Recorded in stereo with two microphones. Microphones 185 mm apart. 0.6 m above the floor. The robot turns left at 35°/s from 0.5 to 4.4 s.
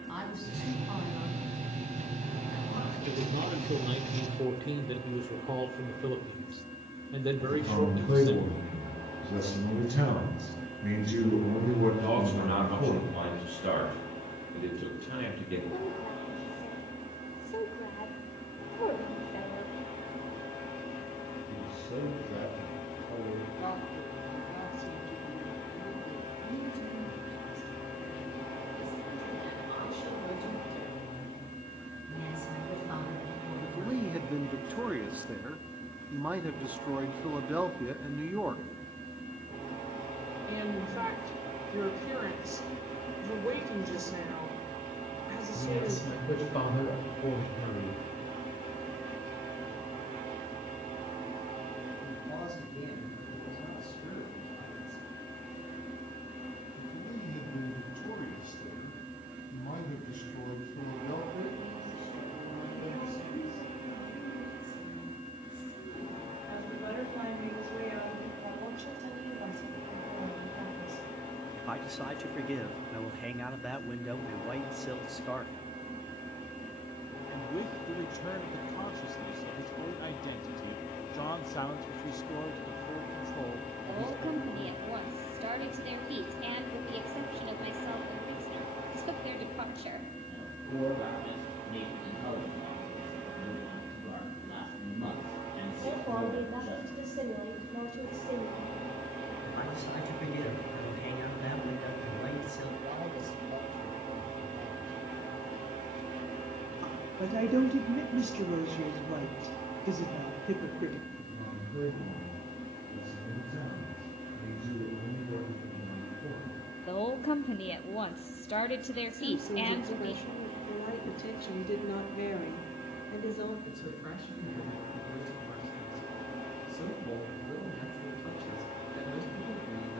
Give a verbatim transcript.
I was too paranoid. It was not until nineteen fourteen that he was recalled from the Philippines, and then very From shortly he sent. Playboy, possessing only talents means you only what The dogs were not much court. inclined to start, and it took time to get. I'm glad, she said. So glad. Poor little Philip. He was so attractive, tall. Doctor did not seem to be able to easily pleased. Besides that, I shall go to Madeira. Yes, my good father had If Lee had been victorious there, he might have destroyed Philadelphia and New York. And in fact, your appearance, the waiting just now, has a sort yes, of... my good father of Port Marie. He paused again, but it was not stirred in silence. If Lee had been victorious there, he might have destroyed Philadelphia. As the butterfly made its way out of the If I decide to forgive, I will hang out of that window a white silk scarf. And with the return of the consciousness of his own identity, John Silence was restored to the full control of his own. The whole company at once started to their feet and, with the exception of myself and Reasoner, took their departure. Poor artist, making and coloring office of living on the garden the last few months, and therefore we have nothing to dissimulate nor to extenuate. If I decide to forgive, I will hang out of that window in white silk. Why does he love you? But I don't admit Mister Rozier is right, Isabel, hypocritical. On Playboy, that's only talents. Means you only what you can. The whole company at once started to their feet Simpson's and expression of polite attention did not vary, and his own. It's refreshing to hear the voice of Marston's so full of little natural touches that most people agree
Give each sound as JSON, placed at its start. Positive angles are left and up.
{"t": 0.1, "sound": "a woman speaking", "side_deg": -5, "distance_m": 5.0}
{"t": 3.0, "sound": "a man speaking", "azimuth_deg": -105, "distance_m": 1.5}
{"t": 7.4, "sound": "a man speaking", "side_deg": -75, "distance_m": 5.5}
{"t": 12.0, "sound": "a man speaking", "side_deg": -50, "distance_m": 6.5}
{"t": 15.7, "sound": "a woman speaking", "side_deg": 40, "distance_m": 1.5}
{"t": 21.5, "sound": "a man speaking", "side_deg": -75, "distance_m": 7.5}
{"t": 23.6, "sound": "a woman speaking", "side_deg": 35, "distance_m": 1.7}
{"t": 26.4, "sound": "a woman speaking", "side_deg": 65, "distance_m": 5.0}
{"t": 32.1, "sound": "a woman speaking", "side_deg": -10, "distance_m": 6.0}
{"t": 33.6, "sound": "a man speaking", "side_deg": -10, "distance_m": 0.8}
{"t": 40.5, "sound": "a woman speaking", "side_deg": -15, "distance_m": 1.7}
{"t": 45.5, "sound": "a woman speaking", "side_deg": 35, "distance_m": 1.9}
{"t": 52.0, "sound": "a man speaking", "side_deg": -20, "distance_m": 8.0}
{"t": 56.8, "sound": "a man speaking", "side_deg": 50, "distance_m": 4.0}
{"t": 61.3, "sound": "a woman speaking", "side_deg": -75, "distance_m": 7.0}
{"t": 62.7, "sound": "a woman speaking", "side_deg": 45, "distance_m": 6.0}
{"t": 66.5, "sound": "a woman speaking", "side_deg": -10, "distance_m": 9.0}
{"t": 68.4, "sound": "a woman speaking", "side_deg": -40, "distance_m": 3.5}
{"t": 71.6, "sound": "a man speaking", "side_deg": 0, "distance_m": 0.8}
{"t": 77.3, "sound": "a man speaking", "side_deg": 20, "distance_m": 0.6}
{"t": 83.9, "sound": "a woman speaking", "side_deg": -35, "distance_m": 1.0}
{"t": 90.3, "sound": "a man speaking", "side_deg": -35, "distance_m": 8.0}
{"t": 95.8, "sound": "a woman speaking", "side_deg": -35, "distance_m": 3.0}
{"t": 99.5, "sound": "a man speaking", "side_deg": 75, "distance_m": 3.5}
{"t": 102.8, "sound": "a man speaking", "side_deg": -50, "distance_m": 2.5}
{"t": 106.8, "sound": "a woman speaking", "side_deg": -40, "distance_m": 0.9}
{"t": 111.1, "sound": "a man speaking", "side_deg": -55, "distance_m": 7.5}
{"t": 116.9, "sound": "a woman speaking", "side_deg": 35, "distance_m": 0.6}
{"t": 119.1, "sound": "a woman speaking", "side_deg": 55, "distance_m": 1.2}
{"t": 123.7, "sound": "a man speaking", "side_deg": -5, "distance_m": 6.0}